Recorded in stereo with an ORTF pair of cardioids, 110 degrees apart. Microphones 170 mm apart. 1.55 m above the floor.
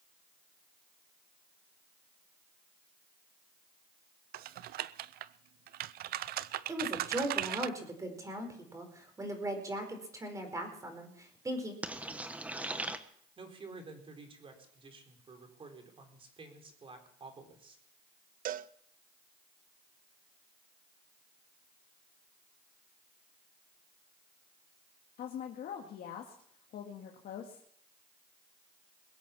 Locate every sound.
4.3 s typing on a keyboard: 65° right, 0.6 m
6.7 s a woman speaking: 20° right, 4.5 m
11.8 s frying: 10° right, 1.2 m
13.4 s a woman speaking: 30° right, 4 m
18.4 s a cowbell: 55° right, 0.7 m
25.2 s a woman speaking: 65° left, 1.9 m